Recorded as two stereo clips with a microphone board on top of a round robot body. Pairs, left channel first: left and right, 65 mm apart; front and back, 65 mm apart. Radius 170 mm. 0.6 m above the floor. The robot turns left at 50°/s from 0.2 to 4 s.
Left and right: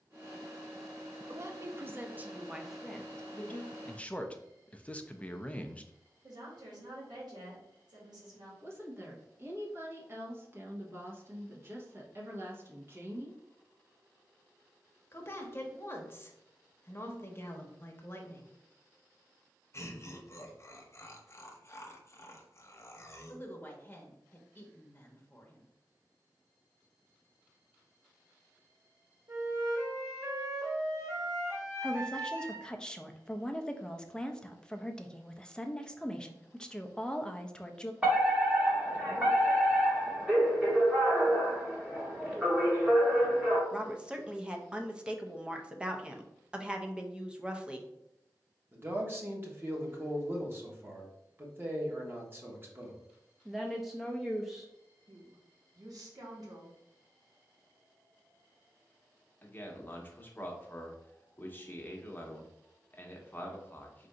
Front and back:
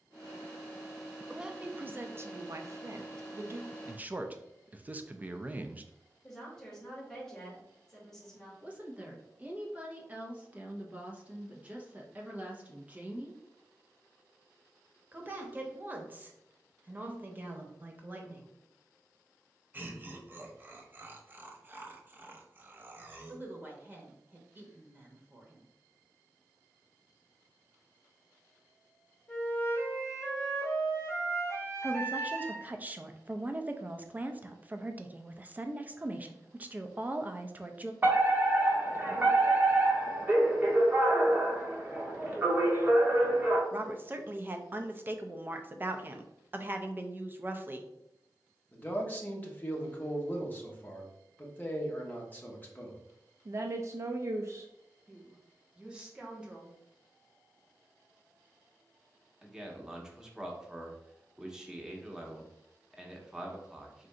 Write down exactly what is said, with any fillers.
Let me present to you my friend, Ledoux. In short, if this could be arranged. The doctor is not in bed yet, said Missus Mel. Wasn't there anybody else down to Boston but just that everlasting Jamie? Go back at once. And off they galloped like lightning. The little white hen had eaten them for him. Her reflections were cut short, for one of the girls glanced up from her digging with a sudden exclamation which drew all eyes toward Julie. Robert certainly had unmistakable marks about him of having been used roughly. The dogs seem to feel the cold little so far, but they are not so exposed. Then it's no use. You, you scoundrel. Again lunch was brought for her, which she ate alone, and at five o'clock he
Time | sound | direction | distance
1.3 | a woman speaking | 100° right | 0.7 m
3.9 | a man speaking | 150° left | 0.6 m
6.2 | a woman speaking | 85° right | 2 m
8.6 | a woman speaking | 120° right | 1.3 m
15.1 | a woman speaking | 130° left | 1.1 m
19.7 | laughter | 125° left | 1.1 m
23.3 | a woman speaking | 140° left | 1.2 m
29.3 | a flute | 55° right | 1.6 m
31.8 | a woman speaking | 155° left | 0.7 m
38.0 | a fire alarm | 150° right | 1.7 m
43.7 | a woman speaking | 155° right | 0.8 m
48.7 | a man speaking | 50° right | 1.4 m
53.5 | a woman speaking | 175° right | 0.7 m
55.1 | a woman speaking | 105° right | 1.4 m
59.4 | a man speaking | 110° left | 1.1 m